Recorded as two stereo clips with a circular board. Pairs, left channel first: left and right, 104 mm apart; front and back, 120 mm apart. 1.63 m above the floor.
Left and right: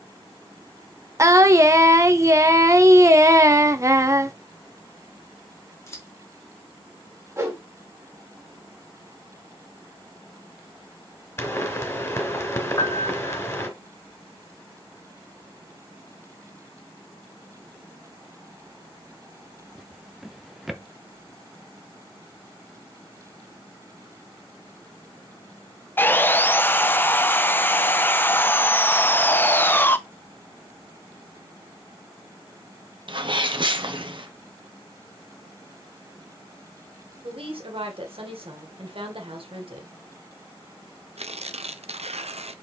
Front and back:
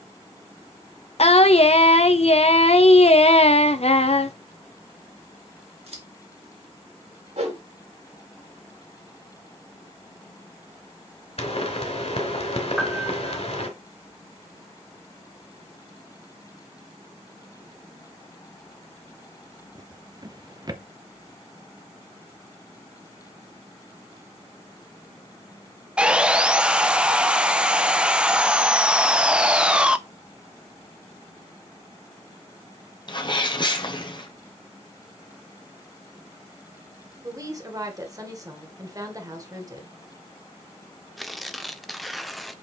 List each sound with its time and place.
1.2 s singing: 30° right, 0.7 m
5.9 s scissors: 150° left, 2.5 m
7.4 s a whoosh: 155° right, 2.5 m
11.4 s a pop: 30° left, 3 m
12.8 s a piano: 95° left, 0.9 m
19.8 s a drawer: 175° right, 0.8 m
26.0 s sawing: 115° left, 0.6 m
33.1 s a sneeze: 50° right, 1.3 m
37.2 s a woman speaking: 120° right, 1.9 m
41.2 s tearing paper: 90° right, 0.7 m